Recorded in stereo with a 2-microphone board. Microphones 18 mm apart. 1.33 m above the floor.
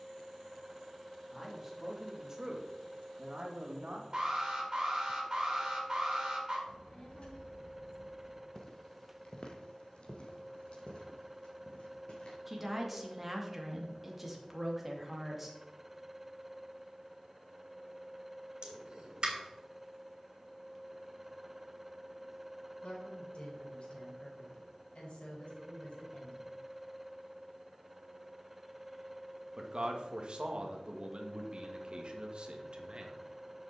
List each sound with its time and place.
1.3 s a man speaking: 5° right (ahead or behind), 3 m; by 4.0 s 60° right (ahead or behind), 2.5 m
4.1 s an alarm: 40° right (ahead or behind), 5.5 m
6.7 s a child speaking: 55° left (ahead or behind), 3.5 m
8.6 s footsteps: 35° left (ahead or behind), 1.7 m; by 12.4 s 55° left (ahead or behind), 3.5 m
12.5 s a woman speaking: 10° right (ahead or behind), 2 m
18.6 s a pop: 45° right (ahead or behind), 3 m
22.8 s a woman speaking: 60° left (ahead or behind), 5.5 m
29.6 s a man speaking: 50° right (ahead or behind), 1.9 m